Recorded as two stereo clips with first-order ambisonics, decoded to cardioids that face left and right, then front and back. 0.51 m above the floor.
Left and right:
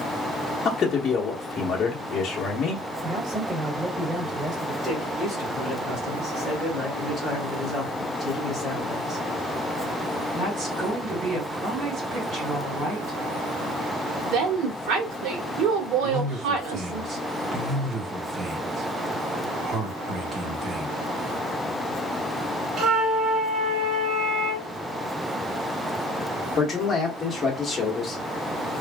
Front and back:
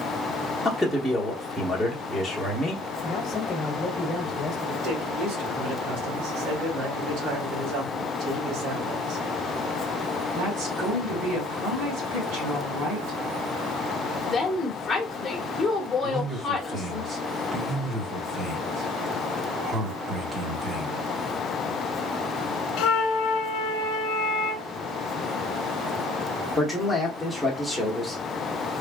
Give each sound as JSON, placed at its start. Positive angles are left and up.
{"t": 0.7, "sound": "a man speaking", "azimuth_deg": 75, "distance_m": 0.9}
{"t": 3.0, "sound": "a man speaking", "azimuth_deg": -50, "distance_m": 1.5}
{"t": 4.8, "sound": "a man speaking", "azimuth_deg": 160, "distance_m": 2.0}
{"t": 10.3, "sound": "a woman speaking", "azimuth_deg": -150, "distance_m": 2.0}
{"t": 14.3, "sound": "a woman speaking", "azimuth_deg": -70, "distance_m": 1.4}
{"t": 16.0, "sound": "a man speaking", "azimuth_deg": -135, "distance_m": 1.0}
{"t": 22.8, "sound": "a flute", "azimuth_deg": -30, "distance_m": 1.1}
{"t": 26.6, "sound": "a man speaking", "azimuth_deg": 60, "distance_m": 1.1}